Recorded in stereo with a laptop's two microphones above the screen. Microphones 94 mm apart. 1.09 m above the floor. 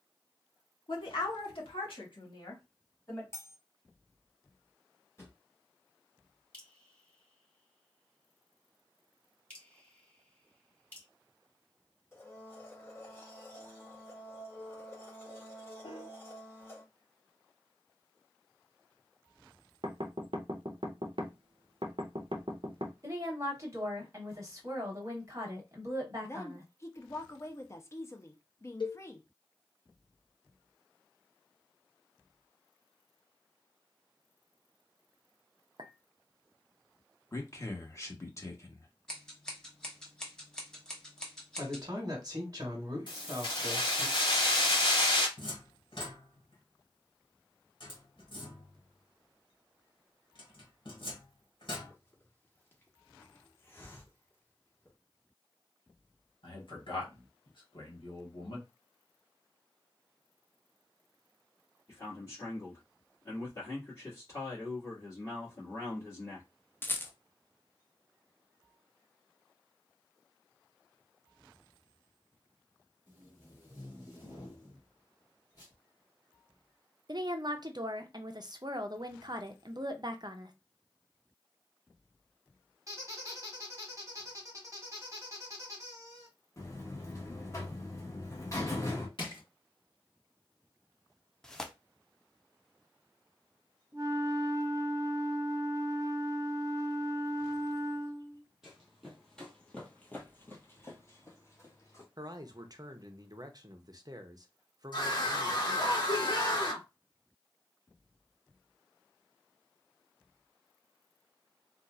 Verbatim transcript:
When the hour of departure drew near, the ma- Then he unlocked a door, and with a swirl, the wind caught it and blew it back then, on us. He could walk away with us easily, being free. Great care should be taken. By the time that Xinjiang route stopped, I had forgotten, exclaimed the old woman. We found him strangled, and with the handkerchiefs tied over his mouth and round his neck. Then he unlocked a door, and with a swirl, the wind caught it and blew it back on us. Her eyes were turned in the direction of the stairs, from which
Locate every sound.
0.9 s a woman speaking: 65° left (ahead or behind), 2.0 m; by 3.2 s 25° left (ahead or behind), 1.5 m
3.3 s cutlery clinking: 25° left (ahead or behind), 0.6 m
5.2 s a drawer: 30° left (ahead or behind), 1.6 m
6.5 s dripping: 20° left (ahead or behind), 2.5 m
12.1 s a blender: 30° left (ahead or behind), 2 m
15.8 s a piano: 55° left (ahead or behind), 1.6 m
19.8 s knocking: 70° right (ahead or behind), 0.6 m
23.0 s a woman speaking: 35° right (ahead or behind), 1.0 m
26.2 s a woman speaking: 30° left (ahead or behind), 0.7 m
28.8 s a cowbell: 55° left (ahead or behind), 0.9 m
35.8 s a clink: 60° right (ahead or behind), 0.5 m
37.3 s a man speaking: 30° left (ahead or behind), 1.2 m
39.1 s scissors: 5° left (ahead or behind), 0.8 m
41.6 s a man speaking: 45° right (ahead or behind), 1.2 m
43.1 s keys jangling: 55° left (ahead or behind), 1.5 m
45.4 s a cupboard door: 65° left (ahead or behind), 1.5 m
51.9 s a hiss: 25° left (ahead or behind), 1.3 m
56.4 s a man speaking: 65° left (ahead or behind), 1.4 m
61.9 s a man speaking: 40° left (ahead or behind), 2.0 m
66.8 s a rattle: 20° left (ahead or behind), 0.5 m
73.1 s tape being pulled: 45° left (ahead or behind), 2.0 m
77.1 s a woman speaking: 50° right (ahead or behind), 0.5 m
82.9 s a squeak: 35° right (ahead or behind), 1.0 m
86.6 s a buzzer: 35° left (ahead or behind), 1.2 m
89.2 s crushing: 55° left (ahead or behind), 2.5 m
91.4 s tearing paper: 5° left (ahead or behind), 0.6 m
93.9 s a flute: 35° right (ahead or behind), 1.0 m
98.6 s running footsteps: 5° right (ahead or behind), 1.3 m; by 102.1 s 35° left (ahead or behind), 1.6 m
102.2 s a man speaking: 45° right (ahead or behind), 0.6 m
104.9 s a scream: 55° left (ahead or behind), 1.3 m